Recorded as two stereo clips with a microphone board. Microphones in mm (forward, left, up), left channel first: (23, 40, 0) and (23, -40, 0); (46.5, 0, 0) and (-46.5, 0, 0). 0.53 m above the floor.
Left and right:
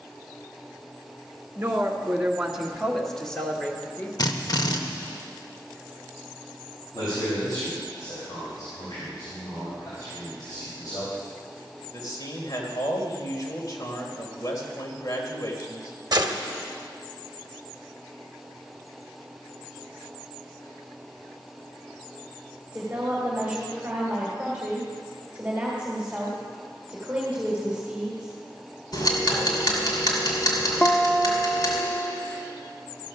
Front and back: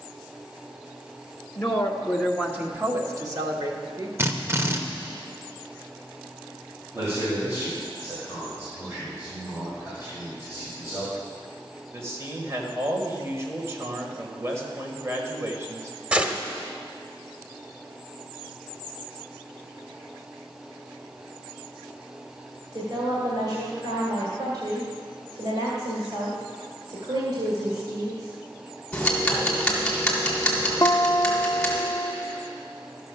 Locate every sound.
1.6 s a woman speaking: 65° right, 1.3 m; by 4.1 s 160° left, 1.9 m
4.2 s a drill: 120° left, 0.9 m
6.9 s a man speaking: 120° left, 3 m
11.9 s a man speaking: 125° left, 1.9 m
16.1 s a gunshot: 105° right, 0.9 m
22.7 s a woman speaking: 160° right, 2 m
28.9 s ticking: 80° left, 2.5 m
30.8 s a guitar: 25° left, 0.8 m